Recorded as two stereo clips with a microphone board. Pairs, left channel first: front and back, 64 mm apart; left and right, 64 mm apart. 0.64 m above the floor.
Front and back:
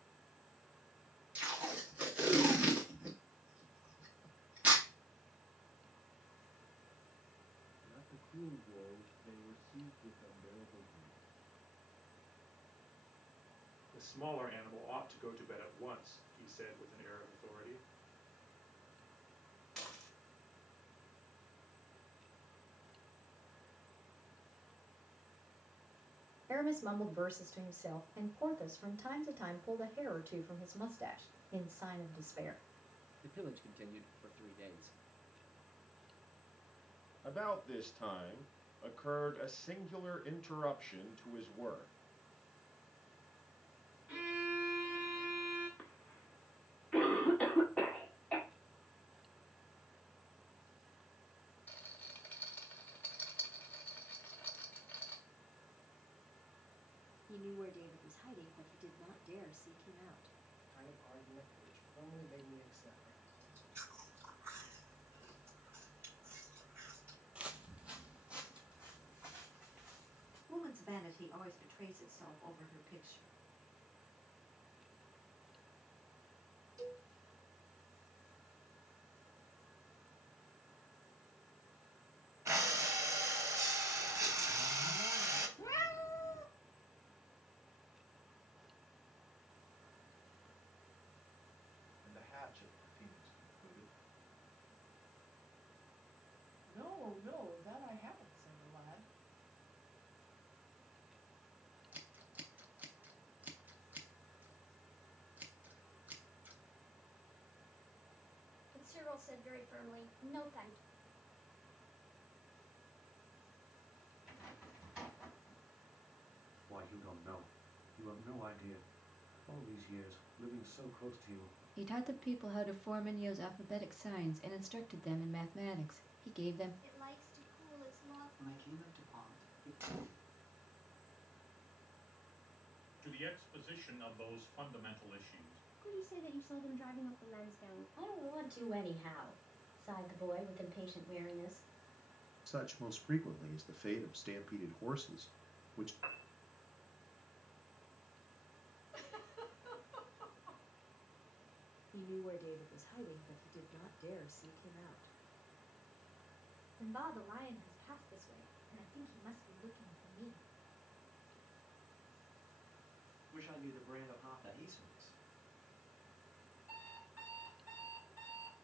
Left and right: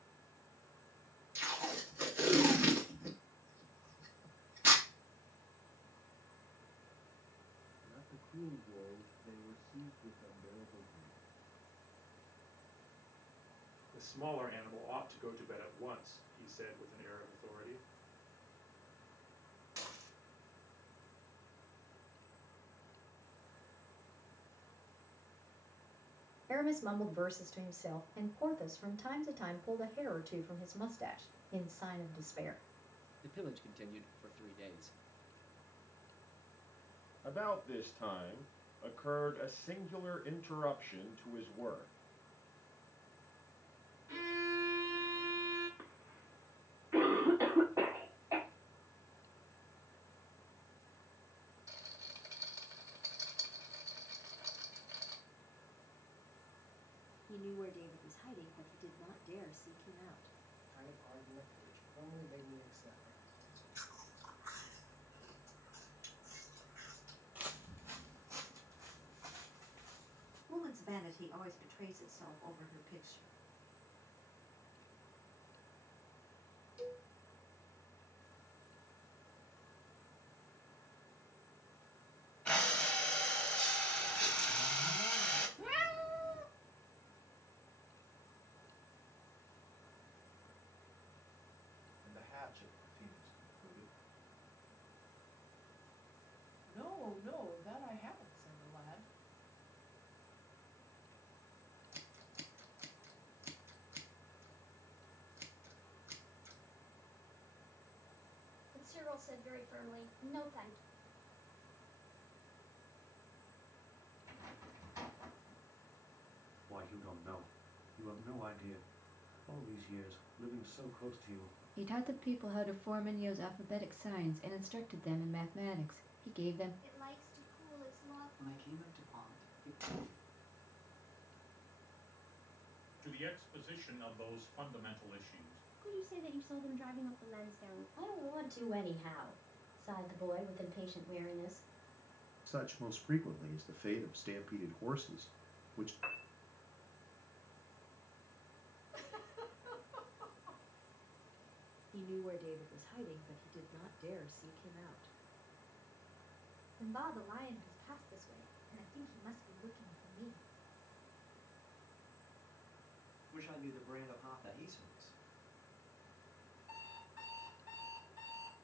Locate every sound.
1.4 s tape being pulled: 125° right, 1.4 m
7.8 s a man speaking: 120° right, 1.6 m
13.9 s a man speaking: 95° right, 1.6 m
19.8 s dishes clattering: 85° right, 1.5 m
26.5 s a woman speaking: 130° right, 1.8 m
33.2 s a man speaking: 170° right, 0.6 m
37.2 s a man speaking: 70° left, 0.8 m
44.1 s a violin: 115° right, 3 m
45.8 s a cough: 70° right, 1.5 m
51.7 s a rattle: 60° right, 1.1 m
57.3 s a woman speaking: 120° left, 1.1 m
60.7 s a man speaking: 90° right, 1.9 m
63.3 s chewing: 125° right, 3 m
67.3 s footsteps: 125° right, 0.7 m; by 70.4 s 105° right, 2.5 m
70.5 s a woman speaking: 120° right, 2.5 m
76.8 s a cowbell: 155° right, 1.5 m
82.5 s breathing: 160° left, 1.1 m
85.6 s a cat meowing: 15° right, 0.8 m
92.0 s a man speaking: 105° right, 3 m
96.7 s a woman speaking: straight behind, 1.3 m
101.9 s scissors: 125° right, 0.7 m
108.7 s a woman speaking: 110° right, 2.5 m
114.3 s a rattle: 110° right, 3.5 m
116.7 s a man speaking: 140° right, 2.5 m
121.8 s a woman speaking: 105° right, 0.8 m
126.8 s a woman speaking: 140° right, 2 m
128.4 s a man speaking: 130° right, 3.5 m
129.8 s a gunshot: 135° right, 0.8 m
133.0 s a man speaking: 120° right, 3 m
135.8 s a woman speaking: 40° right, 0.8 m
138.0 s a woman speaking: 105° right, 2.5 m
142.5 s a man speaking: 105° right, 0.8 m
146.0 s a piano: 175° right, 1.2 m
148.9 s a giggle: 95° right, 2 m
151.9 s a woman speaking: 30° right, 0.9 m
156.8 s a woman speaking: 125° right, 1.6 m
163.3 s a man speaking: 130° right, 3.5 m
166.7 s an alarm clock: 120° right, 2 m